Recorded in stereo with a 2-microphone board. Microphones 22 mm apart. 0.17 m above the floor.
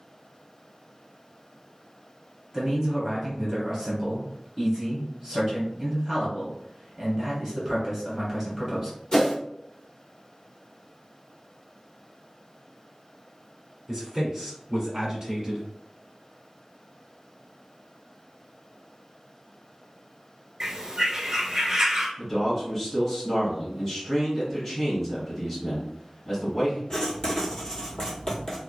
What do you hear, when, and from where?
2.5 s a man speaking: 15° right (ahead or behind), 1.3 m
9.1 s a whoosh: 35° left (ahead or behind), 1.9 m
13.9 s a man speaking: 30° right (ahead or behind), 1.2 m
20.6 s a bird: 25° right (ahead or behind), 0.5 m
22.2 s a man speaking: 20° left (ahead or behind), 1.5 m
26.9 s writing: 30° left (ahead or behind), 1.2 m